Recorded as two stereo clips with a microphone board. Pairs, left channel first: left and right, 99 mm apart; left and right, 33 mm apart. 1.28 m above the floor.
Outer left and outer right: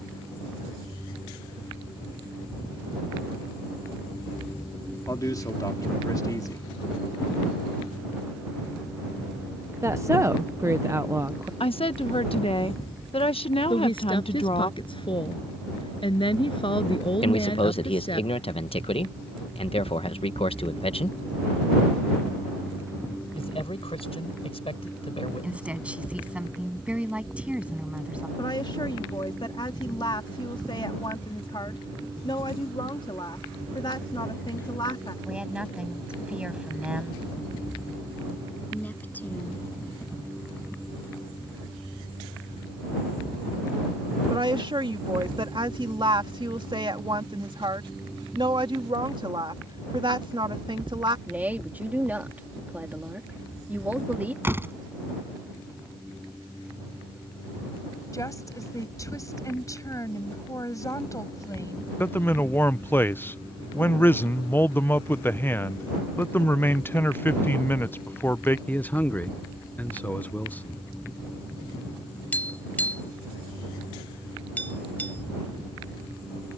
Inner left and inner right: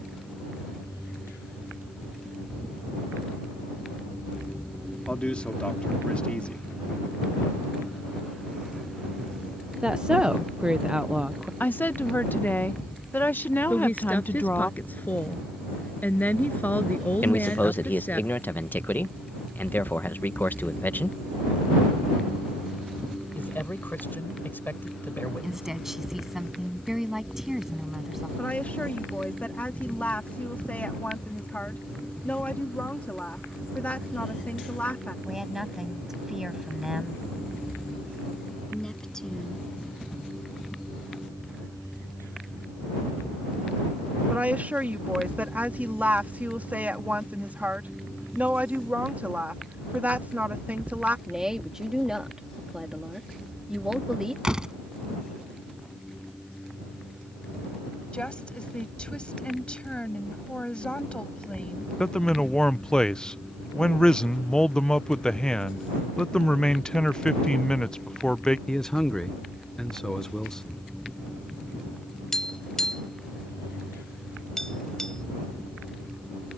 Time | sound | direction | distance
5.1 | a man speaking | 40° left (ahead or behind) | ?
9.8 | a woman speaking | 30° right (ahead or behind) | ?
11.6 | a woman speaking | 80° left | ?
13.7 | a woman speaking | 60° left (ahead or behind) | ?
17.2 | a man speaking | 80° left | ?
23.3 | a man speaking | 80° left | ?
25.4 | a woman speaking | 15° right (ahead or behind) | ?
28.4 | a woman speaking | 55° left (ahead or behind) | ?
35.2 | a woman speaking | 10° right (ahead or behind) | ?
38.7 | a woman speaking | 20° left (ahead or behind) | ?
44.3 | a woman speaking | 60° right (ahead or behind) | ?
51.3 | a woman speaking | 20° right (ahead or behind) | ?
54.4 | a door slam | 25° right (ahead or behind) | ?
58.1 | a woman speaking | 35° left (ahead or behind) | ?
62.0 | a man speaking | 20° left (ahead or behind) | ?
68.7 | a man speaking | 20° left (ahead or behind) | ?
72.3 | tapping | 15° left (ahead or behind) | ?